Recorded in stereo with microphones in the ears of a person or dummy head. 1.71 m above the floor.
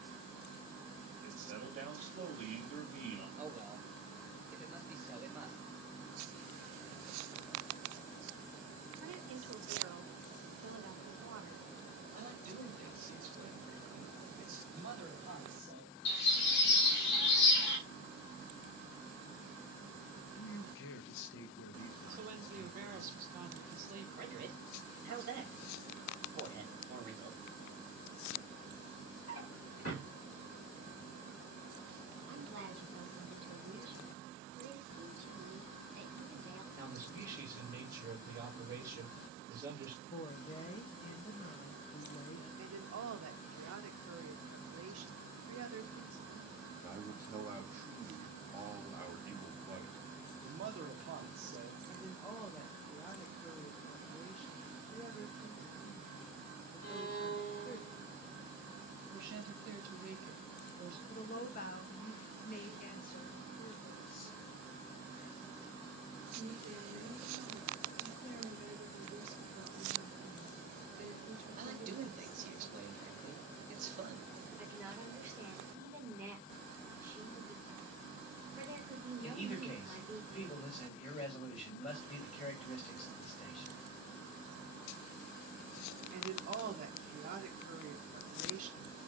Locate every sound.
1.2 s a man speaking: 45° right (ahead or behind), 3 m
3.4 s a man speaking: 10° right (ahead or behind), 1.1 m
9.0 s a woman speaking: 80° right, 1.0 m
12.1 s a man speaking: 45° right (ahead or behind), 3 m
14.7 s a man speaking: 35° right (ahead or behind), 2.5 m
16.1 s a bird: 60° left (ahead or behind), 1.6 m
20.4 s a man speaking: 65° left (ahead or behind), 0.7 m
22.1 s a woman speaking: 45° right (ahead or behind), 1.4 m
24.1 s a man speaking: 55° right (ahead or behind), 2 m
29.3 s a drawer: 40° left (ahead or behind), 2 m
32.3 s a woman speaking: 65° right (ahead or behind), 2.0 m
36.8 s a man speaking: 20° right (ahead or behind), 2.5 m
40.1 s a woman speaking: 30° left (ahead or behind), 0.6 m
42.6 s a woman speaking: 85° right, 0.8 m
46.8 s a man speaking: 15° right (ahead or behind), 1.2 m
50.4 s a man speaking: 50° right (ahead or behind), 1.1 m
51.9 s a woman speaking: 5° left (ahead or behind), 0.9 m
56.8 s a violin: 70° left (ahead or behind), 1.6 m
59.1 s a woman speaking: 55° right (ahead or behind), 2 m
61.1 s a woman speaking: 50° left (ahead or behind), 1.0 m
66.3 s a woman speaking: 40° right (ahead or behind), 2 m
71.6 s a man speaking: 45° right (ahead or behind), 1.3 m
74.6 s a woman speaking: 15° right (ahead or behind), 1.8 m
79.2 s a man speaking: 35° left (ahead or behind), 2.5 m
86.1 s a woman speaking: 45° right (ahead or behind), 1.5 m